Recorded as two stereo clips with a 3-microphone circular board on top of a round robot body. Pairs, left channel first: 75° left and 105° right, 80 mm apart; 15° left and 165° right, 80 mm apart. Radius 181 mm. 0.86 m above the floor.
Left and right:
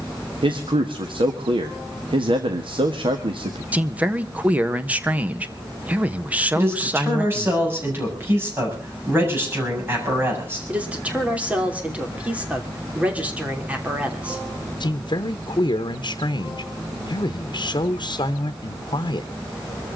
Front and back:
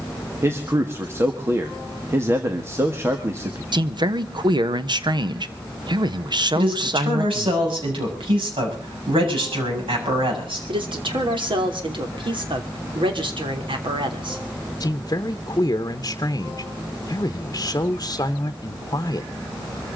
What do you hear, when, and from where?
0.4 s a man speaking: 105° right, 1.6 m
3.7 s a man speaking: 175° right, 1.5 m
6.5 s a man speaking: 165° right, 7 m
10.7 s a man speaking: straight behind, 3 m
14.8 s a man speaking: 60° left, 0.9 m